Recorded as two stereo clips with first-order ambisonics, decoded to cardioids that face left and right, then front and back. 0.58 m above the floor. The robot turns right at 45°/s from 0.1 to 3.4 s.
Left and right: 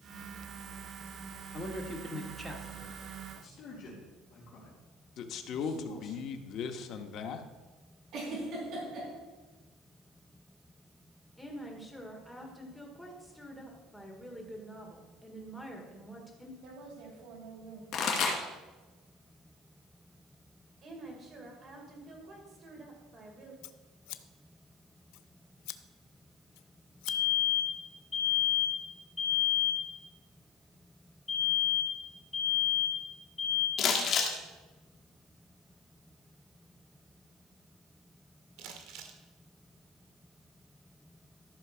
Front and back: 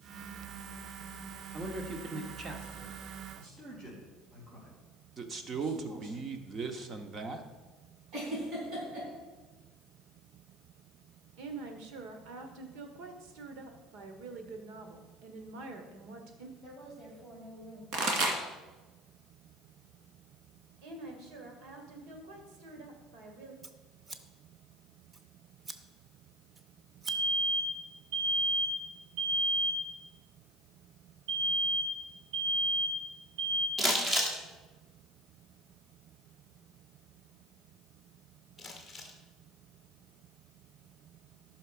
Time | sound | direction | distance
1.5 | a man speaking | 140° left | 1.1 m
3.4 | a man speaking | 135° left | 4 m
5.2 | a man speaking | 120° left | 0.9 m
8.1 | a giggle | 135° right | 4 m
11.4 | a woman speaking | straight behind | 1.6 m
16.6 | a woman speaking | 115° right | 4 m
17.9 | a pop | 140° left | 2.0 m
20.8 | a woman speaking | 150° right | 2.5 m
23.6 | scissors | 105° left | 0.6 m
27.1 | a fire alarm | 165° left | 5 m
33.8 | crumpling | 115° left | 1.6 m
38.6 | crumpling | 80° right | 1.5 m